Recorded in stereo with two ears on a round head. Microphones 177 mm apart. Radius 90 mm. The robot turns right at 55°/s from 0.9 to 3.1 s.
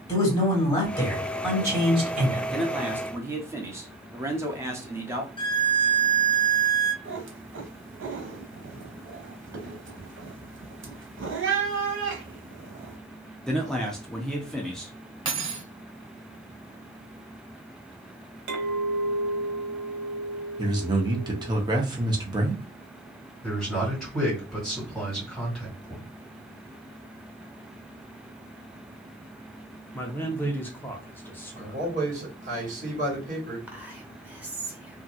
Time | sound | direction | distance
0.1 | a man speaking | 160° left | 1.9 m
2.5 | a man speaking | 175° left | 0.8 m
5.4 | a violin | 25° left (ahead or behind) | 0.8 m
7.0 | a cat meowing | 70° right (ahead or behind) | 1.1 m
13.5 | a man speaking | centre (ahead or behind) | 0.6 m
15.2 | cutlery clinking | 25° right (ahead or behind) | 1.2 m
18.5 | a clink | 60° right (ahead or behind) | 1.1 m
20.6 | a man speaking | 25° right (ahead or behind) | 0.8 m
23.4 | a man speaking | centre (ahead or behind) | 2 m
29.9 | a man speaking | 10° left (ahead or behind) | 0.8 m
31.6 | a man speaking | 40° right (ahead or behind) | 1.7 m
33.7 | whispering | 10° right (ahead or behind) | 0.9 m